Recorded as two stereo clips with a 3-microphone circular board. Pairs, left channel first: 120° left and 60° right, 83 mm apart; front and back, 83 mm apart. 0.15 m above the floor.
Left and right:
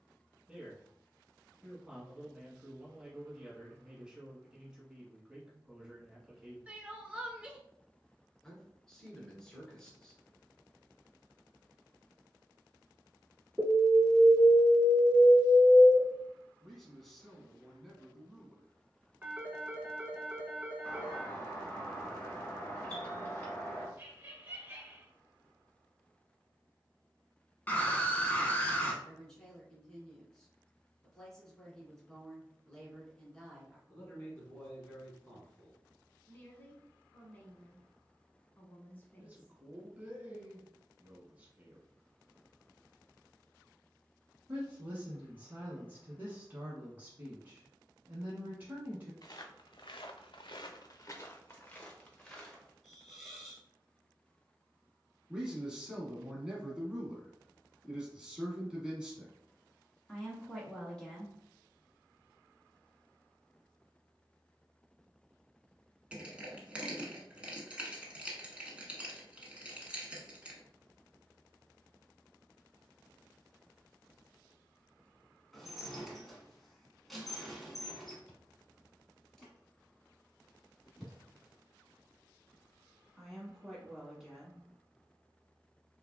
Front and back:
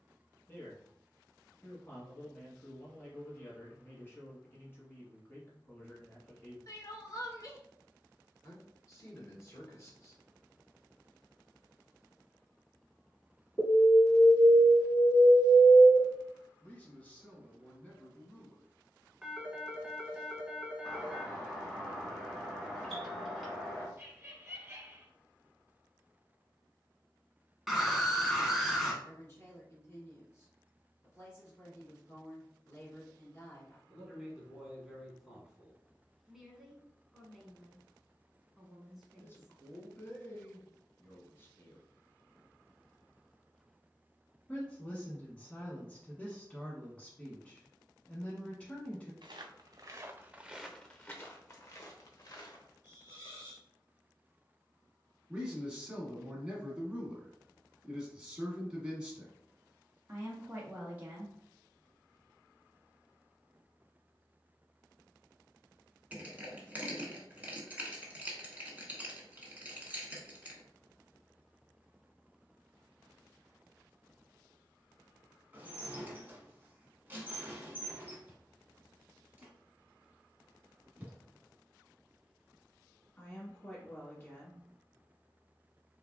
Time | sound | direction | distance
0.5 | a man speaking | 5° left | 1.2 m
6.7 | crying | 10° left | 1.0 m
8.4 | a man speaking | 40° left | 1.6 m
13.6 | an alarm | 10° left | 1.9 m
16.6 | a man speaking | 35° left | 1.1 m
19.2 | a phone ringing | 110° right | 0.7 m
20.9 | a doorbell | 85° left | 1.6 m
24.0 | laughter | 115° right | 1.6 m
27.7 | a scream | 95° left | 1.1 m
29.0 | a woman speaking | 40° left | 1.7 m
33.9 | a man speaking | 95° left | 1.3 m
36.3 | a woman speaking | 95° left | 1.1 m
39.2 | a man speaking | 15° right | 1.1 m
44.5 | a woman speaking | 50° right | 1.1 m
49.2 | footsteps | 160° left | 1.2 m
52.8 | a hiss | 35° left | 1.8 m
55.3 | a man speaking | 120° right | 1.5 m
60.1 | a woman speaking | 175° right | 1.1 m
66.1 | crushing | 125° right | 1.0 m
75.5 | dishes clattering | 150° right | 1.0 m
78.3 | chewing | 165° right | 1.6 m
83.2 | a woman speaking | 25° left | 1.4 m